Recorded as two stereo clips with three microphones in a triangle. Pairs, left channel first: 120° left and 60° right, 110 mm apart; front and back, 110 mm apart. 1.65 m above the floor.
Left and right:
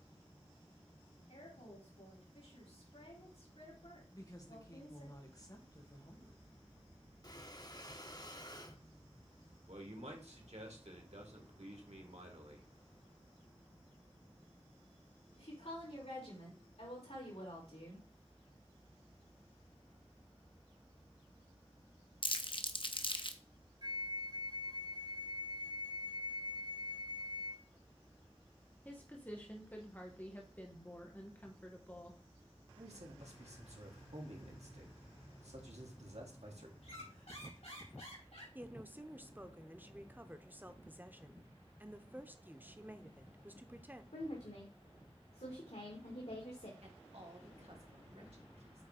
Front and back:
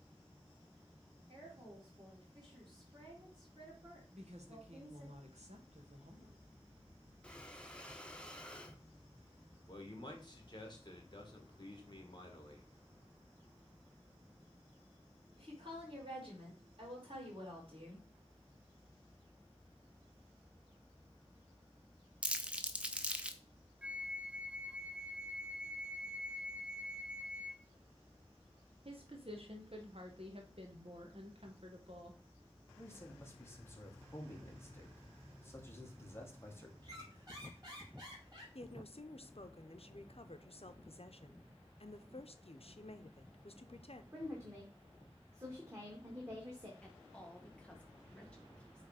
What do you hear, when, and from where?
1.3 s a woman speaking: 135° left, 4 m
4.1 s a woman speaking: 175° left, 1.6 m
7.2 s breathing: 80° left, 0.8 m
9.7 s a man speaking: 50° right, 1.8 m
15.4 s a woman speaking: 145° left, 4 m
22.2 s crumpling: 105° left, 0.7 m
23.8 s a flute: 100° right, 0.5 m
28.9 s a woman speaking: 170° right, 1.0 m
32.8 s a man speaking: 70° right, 2.0 m
36.8 s a squeak: 130° left, 3.5 m
38.5 s a woman speaking: 15° left, 0.7 m
44.1 s a woman speaking: 120° left, 2.0 m
46.8 s a woman speaking: 80° right, 2 m